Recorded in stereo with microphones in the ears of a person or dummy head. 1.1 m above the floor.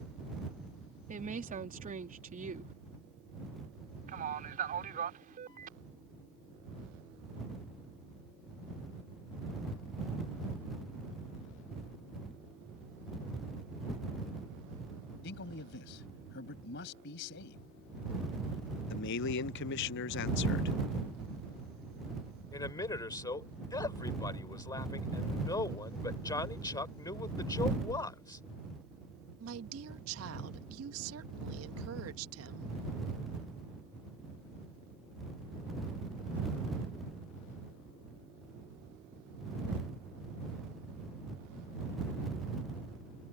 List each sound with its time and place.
1.1 s a woman speaking: 40° right (ahead or behind)
4.1 s a man speaking: 45° right (ahead or behind)
15.2 s a man speaking: 65° left (ahead or behind)
18.9 s a man speaking: 55° left (ahead or behind)
22.5 s a man speaking: 20° left (ahead or behind)
29.4 s a woman speaking: 80° right